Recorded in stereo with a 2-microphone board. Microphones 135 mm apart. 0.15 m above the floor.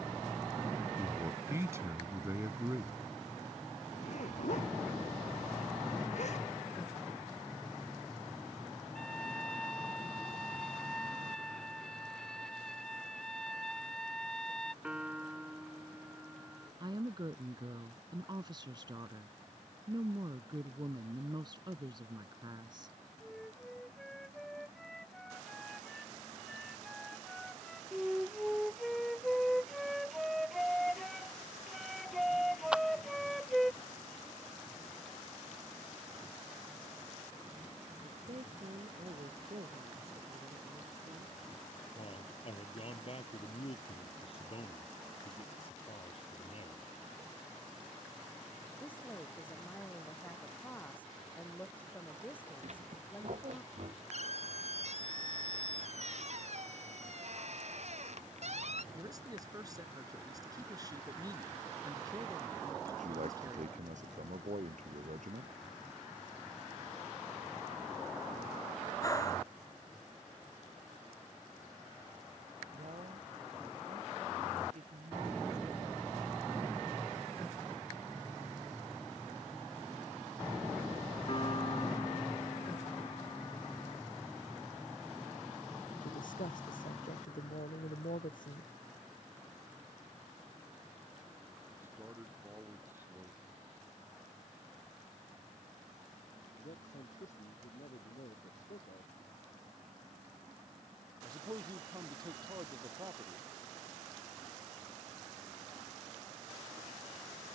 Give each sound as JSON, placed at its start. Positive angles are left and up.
{"t": 1.0, "sound": "a man speaking", "side_deg": -20}
{"t": 3.9, "sound": "a zipper", "side_deg": 60}
{"t": 8.9, "sound": "a violin", "side_deg": 5}
{"t": 14.8, "sound": "a piano", "side_deg": -10}
{"t": 16.8, "sound": "a woman speaking", "side_deg": -35}
{"t": 23.2, "sound": "a flute", "side_deg": 5}
{"t": 27.9, "sound": "a flute", "side_deg": 0}
{"t": 32.7, "sound": "a clap", "side_deg": -5}
{"t": 38.0, "sound": "a woman speaking", "side_deg": -55}
{"t": 42.0, "sound": "a man speaking", "side_deg": 45}
{"t": 48.8, "sound": "a woman speaking", "side_deg": 15}
{"t": 52.6, "sound": "a squeak", "side_deg": -55}
{"t": 58.9, "sound": "a man speaking", "side_deg": -30}
{"t": 62.9, "sound": "a man speaking", "side_deg": -65}
{"t": 69.0, "sound": "breathing", "side_deg": 25}
{"t": 72.7, "sound": "a man speaking", "side_deg": -60}
{"t": 81.3, "sound": "a piano", "side_deg": 45}
{"t": 86.0, "sound": "a woman speaking", "side_deg": 85}
{"t": 91.7, "sound": "a man speaking", "side_deg": -15}
{"t": 96.6, "sound": "a man speaking", "side_deg": 65}
{"t": 101.2, "sound": "a man speaking", "side_deg": -30}